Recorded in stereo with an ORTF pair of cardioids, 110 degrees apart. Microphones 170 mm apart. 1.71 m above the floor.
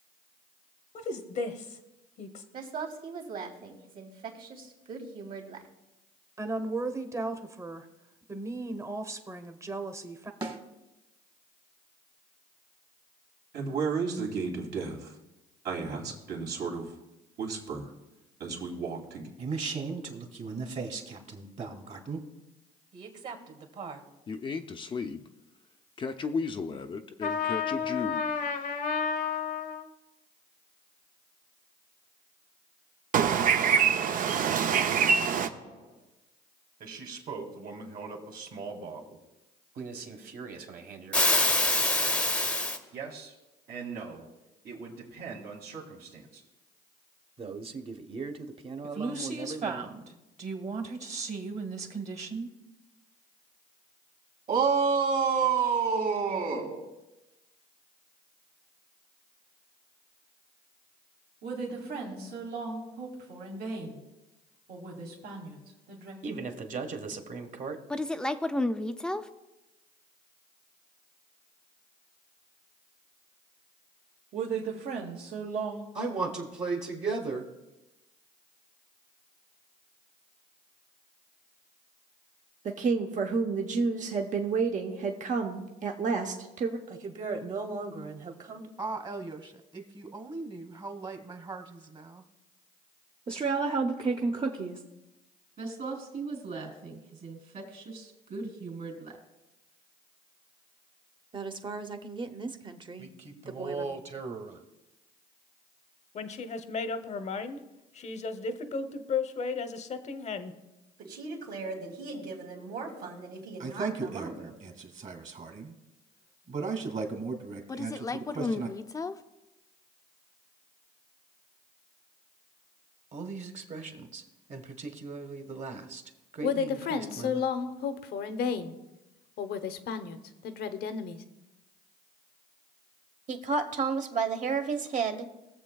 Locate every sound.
0.9 s a woman speaking: 45° left, 0.9 m
2.5 s a woman speaking: 50° right, 3 m
6.4 s a woman speaking: 15° right, 1.0 m
10.4 s a snare drum: 25° right, 1.4 m
13.5 s a man speaking: 70° right, 3 m
19.4 s a man speaking: 45° right, 2.5 m
22.9 s a woman speaking: 50° right, 2.5 m
24.3 s a man speaking: 30° left, 0.6 m
27.2 s a trumpet: 50° left, 0.8 m
33.1 s a bird: 50° right, 0.5 m
36.8 s a man speaking: 55° right, 2.5 m
39.8 s a man speaking: 55° right, 1.6 m
41.1 s frying: 5° left, 0.8 m
42.9 s a man speaking: 65° right, 2 m
47.4 s a man speaking: 30° right, 1.0 m
48.8 s a woman speaking: 40° right, 1.8 m
54.5 s a shout: 55° right, 3 m
61.4 s a woman speaking: 60° right, 2.5 m
66.2 s a man speaking: 45° right, 1.4 m
67.9 s a woman speaking: 5° left, 0.5 m
74.3 s a woman speaking: 55° right, 1.3 m
76.0 s a man speaking: 40° right, 1.1 m
82.7 s a woman speaking: 45° right, 0.9 m
86.9 s a woman speaking: 50° right, 2.5 m
88.8 s a woman speaking: 25° right, 1.4 m
93.3 s a woman speaking: 30° right, 0.8 m
95.6 s a woman speaking: 50° right, 3 m
101.3 s a woman speaking: 25° right, 0.9 m
103.0 s a man speaking: 40° right, 1.6 m
106.2 s a woman speaking: 40° left, 0.8 m
111.0 s a woman speaking: 60° right, 2.5 m
113.6 s a man speaking: 45° right, 2 m
117.7 s a woman speaking: 20° left, 0.5 m
123.1 s a man speaking: 45° right, 1.5 m
126.4 s a woman speaking: 65° left, 0.9 m
133.3 s a woman speaking: 45° right, 1.1 m